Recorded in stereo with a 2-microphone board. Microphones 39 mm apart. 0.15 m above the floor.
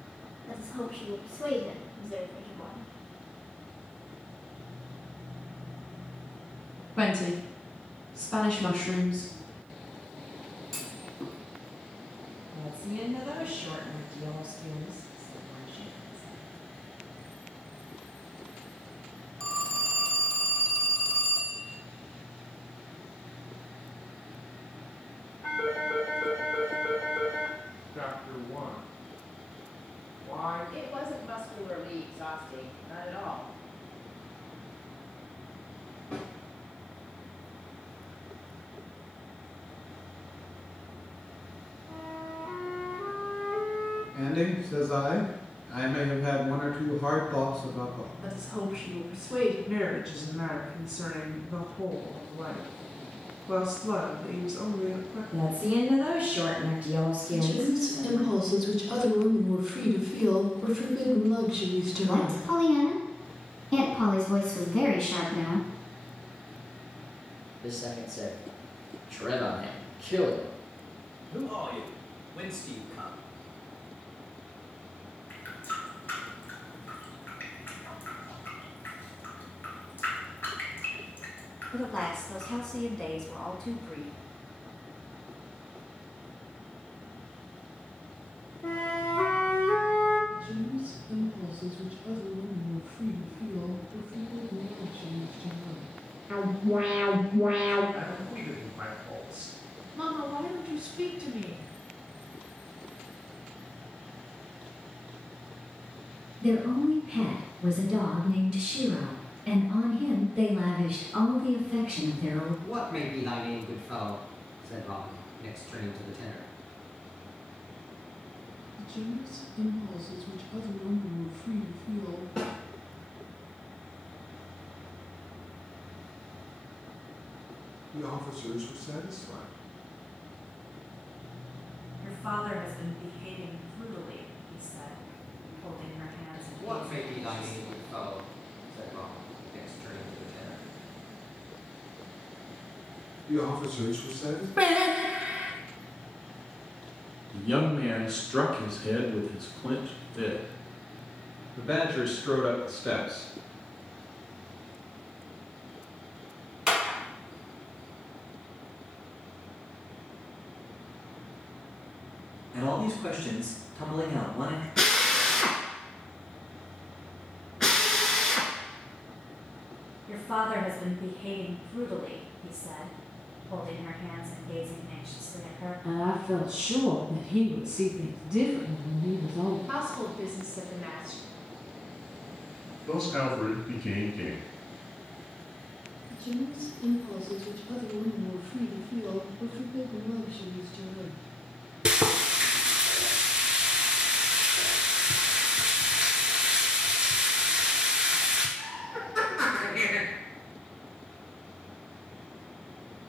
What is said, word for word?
Let us hope she will persuade him, observed Ichabod. Twenty. Spanish mushrooms. Let's see another short and yellow spoons. Chapter one. Why? It wasn't muscularly exhausting, not at all. Andy, says I, I may have had one or two hard thoughts about God. Let us hope she will persuade him. Marriage is a matter concerning the whole of life, whilst love leaves only a preference. Let's see into those short-necked yellow skins. Germs, impulses which other women were free to feel were forbidden luxuries to her. What, Pollyanna? Aunt Polly's voice was very sharp now. The second said, tread on him, kill him. Who are you? Whence do you come? But at last, those halcyon days were all too brief. Germs, impulses which other women were free to feel were forbidden luxuries to her. Wow, wow. I have weird in my pulse. Mama, why don't you speak to me? Their only pet was a dog named Shiro, and on him they lavished all the affection of their own. What may be thy name, good fellow? Said Robin, next turning to the tenor. The generous impulses which other women were free to feel. The officers were satisfied. Your father has been behaving brutally, he said, holding her hands. And what may be thy name, good fellow? Said Robin, next turning to the tenor. The officers were satisfied. The young man struck his head with his clenched fist. The badger strode up the steps. And all these questions tumbling out one after Your father has been behaving brutally, he said, holding her hands and gazing anxiously at her. And I felt sure that he would see things differently when he was old. Household business of the master. Thus Alfred became king. The generous impulses which other women were free to feel were forbidden luxuries to her.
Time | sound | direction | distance
0.5 | a woman speaking | 25° left (ahead or behind) | 2 m
7.0 | a woman speaking | 20° left (ahead or behind) | 1.9 m
10.7 | a clunk | centre (ahead or behind) | 0.6 m
12.5 | a woman speaking | 30° right (ahead or behind) | 1.5 m
19.4 | a phone ringing | 25° left (ahead or behind) | 0.6 m
25.4 | a phone ringing | 40° left (ahead or behind) | 2.5 m
27.9 | a man speaking | 15° left (ahead or behind) | 1.5 m
30.7 | a woman speaking | 30° left (ahead or behind) | 1.6 m
36.1 | a snare drum | 25° left (ahead or behind) | 1.7 m
41.9 | a flute | 15° right (ahead or behind) | 0.8 m
44.1 | a man speaking | 20° left (ahead or behind) | 1.7 m
48.2 | a woman speaking | 15° right (ahead or behind) | 1.4 m
49.7 | a woman speaking | 5° right (ahead or behind) | 1.0 m
55.3 | a woman speaking | 40° right (ahead or behind) | 1.7 m
57.3 | a woman speaking | 5° right (ahead or behind) | 1.2 m
62.0 | a woman speaking | 15° left (ahead or behind) | 1.1 m
67.6 | a man speaking | centre (ahead or behind) | 1.6 m
71.3 | a man speaking | 10° left (ahead or behind) | 1.6 m
75.3 | a running tap | 60° left (ahead or behind) | 1.4 m
81.7 | a woman speaking | 10° left (ahead or behind) | 1.1 m
88.6 | a flute | 50° left (ahead or behind) | 1.2 m
90.3 | a woman speaking | 40° right (ahead or behind) | 1.8 m
96.3 | an alarm | 20° right (ahead or behind) | 1.2 m
97.9 | a man speaking | 25° right (ahead or behind) | 1.7 m
100.0 | a woman speaking | 30° right (ahead or behind) | 1.2 m
106.4 | a woman speaking | 15° right (ahead or behind) | 1.6 m
112.6 | a man speaking | centre (ahead or behind) | 1.9 m
118.8 | a woman speaking | 15° left (ahead or behind) | 1.1 m
122.4 | a snare drum | 10° left (ahead or behind) | 1.7 m
127.9 | a man speaking | 5° right (ahead or behind) | 1.9 m
132.0 | a woman speaking | 30° right (ahead or behind) | 1.8 m
136.6 | a man speaking | 5° right (ahead or behind) | 1.1 m
143.3 | a man speaking | 5° left (ahead or behind) | 1.9 m
144.6 | singing | 35° right (ahead or behind) | 0.6 m
147.3 | a man speaking | 10° left (ahead or behind) | 1.4 m
151.6 | a man speaking | 5° left (ahead or behind) | 1.6 m
156.7 | a clap | 15° right (ahead or behind) | 1.5 m
162.5 | a man speaking | 20° left (ahead or behind) | 1.3 m
164.8 | a drill | 10° left (ahead or behind) | 0.7 m
170.1 | a woman speaking | 5° left (ahead or behind) | 2 m
175.8 | a woman speaking | 20° right (ahead or behind) | 1.4 m
179.7 | a woman speaking | 25° right (ahead or behind) | 1.4 m
182.8 | a man speaking | 15° left (ahead or behind) | 2.5 m
186.1 | a woman speaking | 40° left (ahead or behind) | 1.5 m
191.8 | frying | 25° right (ahead or behind) | 0.6 m
198.6 | laughter | 5° left (ahead or behind) | 1.8 m